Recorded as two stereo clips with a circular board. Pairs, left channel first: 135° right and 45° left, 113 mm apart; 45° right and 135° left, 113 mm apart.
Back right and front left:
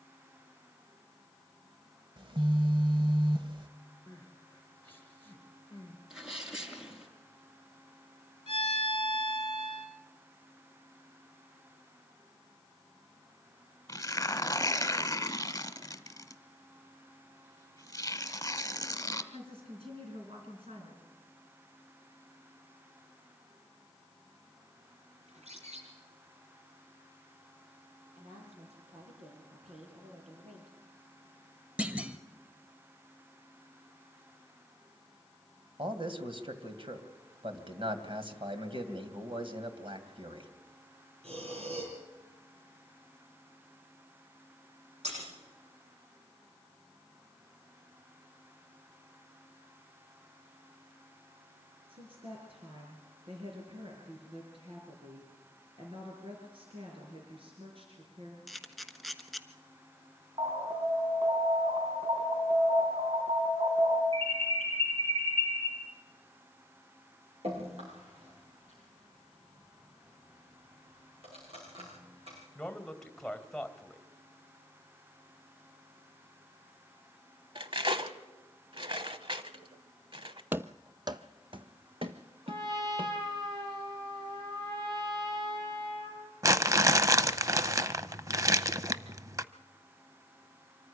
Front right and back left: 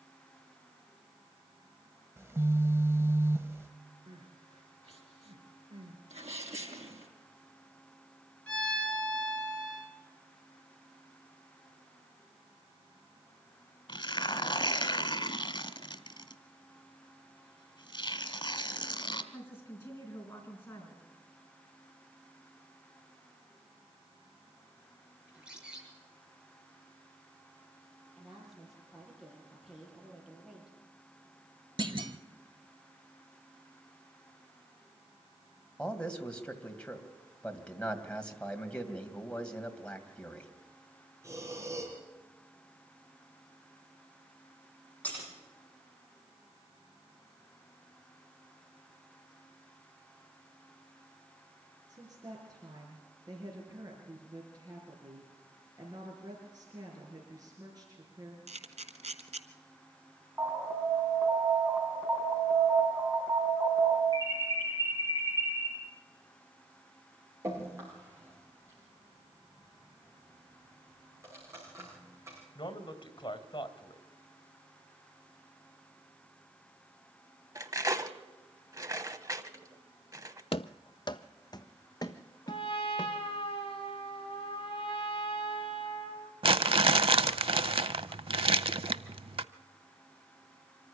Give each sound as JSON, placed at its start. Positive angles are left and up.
{"t": 2.2, "sound": "a phone buzzing", "azimuth_deg": 75, "distance_m": 1.0}
{"t": 4.1, "sound": "crying", "azimuth_deg": 155, "distance_m": 3.0}
{"t": 6.1, "sound": "a sneeze", "azimuth_deg": 130, "distance_m": 4.5}
{"t": 8.5, "sound": "a violin", "azimuth_deg": 35, "distance_m": 5.0}
{"t": 13.9, "sound": "tearing paper", "azimuth_deg": -80, "distance_m": 1.2}
{"t": 19.3, "sound": "a woman speaking", "azimuth_deg": 20, "distance_m": 4.0}
{"t": 25.3, "sound": "a bird", "azimuth_deg": 55, "distance_m": 5.0}
{"t": 28.2, "sound": "a woman speaking", "azimuth_deg": 45, "distance_m": 8.0}
{"t": 31.8, "sound": "a clunk", "azimuth_deg": 120, "distance_m": 1.0}
{"t": 35.8, "sound": "a man speaking", "azimuth_deg": 35, "distance_m": 2.0}
{"t": 41.2, "sound": "breathing", "azimuth_deg": 70, "distance_m": 6.0}
{"t": 45.0, "sound": "breaking glass", "azimuth_deg": 30, "distance_m": 10.0}
{"t": 51.9, "sound": "a woman speaking", "azimuth_deg": 80, "distance_m": 4.5}
{"t": 58.5, "sound": "a camera shutter", "azimuth_deg": 135, "distance_m": 1.3}
{"t": 60.4, "sound": "an alarm", "azimuth_deg": 70, "distance_m": 4.5}
{"t": 64.1, "sound": "an alarm", "azimuth_deg": 80, "distance_m": 8.0}
{"t": 67.4, "sound": "dripping", "azimuth_deg": 70, "distance_m": 8.0}
{"t": 72.5, "sound": "a man speaking", "azimuth_deg": -50, "distance_m": 1.8}
{"t": 77.5, "sound": "cutlery clinking", "azimuth_deg": 80, "distance_m": 1.0}
{"t": 80.5, "sound": "running footsteps", "azimuth_deg": -25, "distance_m": 0.5}
{"t": 82.5, "sound": "a trumpet", "azimuth_deg": -5, "distance_m": 3.5}
{"t": 86.4, "sound": "crumpling", "azimuth_deg": 105, "distance_m": 0.6}